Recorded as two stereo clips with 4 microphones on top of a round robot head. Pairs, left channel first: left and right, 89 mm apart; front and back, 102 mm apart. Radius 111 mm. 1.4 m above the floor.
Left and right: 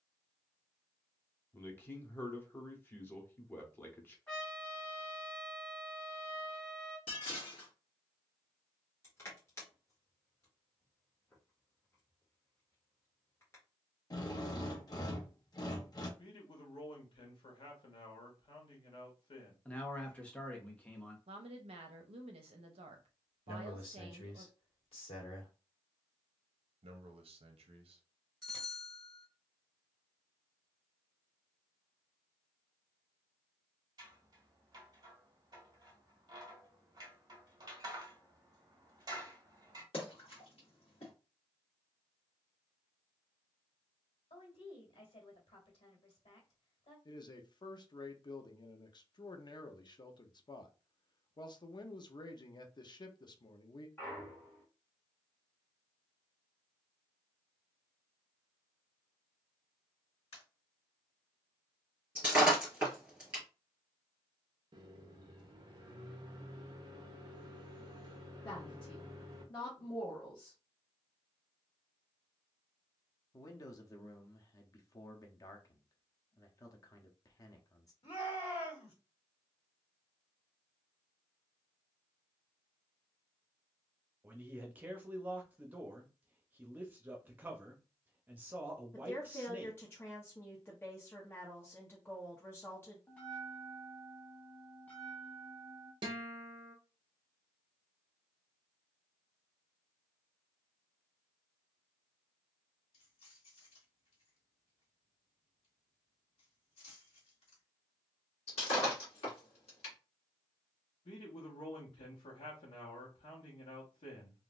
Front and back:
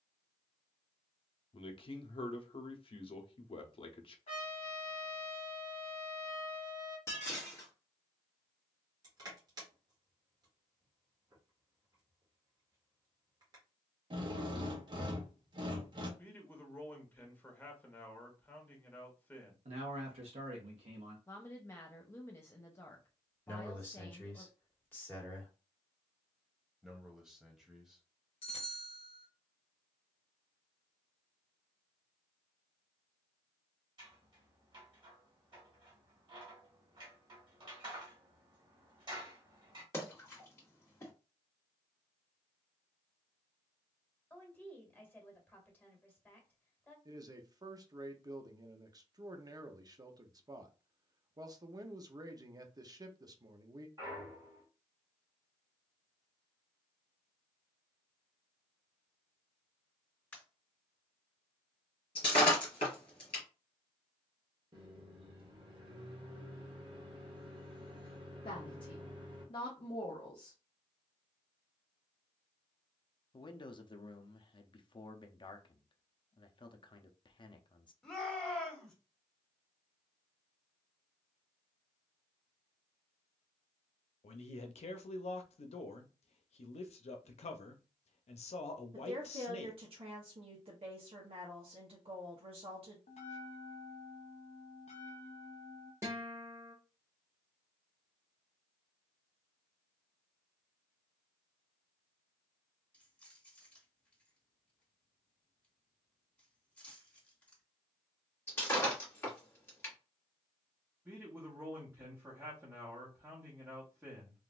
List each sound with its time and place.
1.5 s a man speaking: 25° left, 0.9 m
4.3 s a trumpet: 15° left, 1.3 m
7.1 s dishes clattering: 60° left, 1.6 m
9.0 s crushing: 140° left, 1.2 m
14.1 s a drill: 135° left, 0.9 m
16.2 s a man speaking: 70° left, 1.4 m
19.6 s a man speaking: 165° left, 1.0 m
21.3 s a woman speaking: 75° right, 0.6 m
23.5 s a man speaking: 70° left, 1.9 m
26.8 s a man speaking: 95° right, 0.7 m
28.4 s a bell: straight ahead, 0.8 m
34.0 s scissors: 135° right, 1.5 m
39.9 s a splash: 60° left, 1.8 m
44.3 s a woman speaking: 70° left, 2 m
47.0 s a man speaking: 125° left, 0.8 m
54.0 s a clunk: 145° left, 1.2 m
60.3 s a pop: 75° left, 2.5 m
62.1 s breaking glass: 15° right, 1.5 m
64.7 s a microwave: 130° right, 0.8 m
68.5 s a woman speaking: 35° left, 0.8 m
73.3 s a man speaking: 40° left, 0.7 m
78.0 s a shout: 75° left, 2 m
84.2 s a man speaking: 20° right, 0.5 m
88.9 s a woman speaking: 155° left, 1.0 m
93.1 s a bell: 15° left, 0.7 m
96.0 s a guitar: 110° right, 0.7 m
102.9 s keys jangling: 75° left, 2.5 m
108.5 s breaking glass: 65° left, 1.9 m
111.0 s a man speaking: 100° left, 1.1 m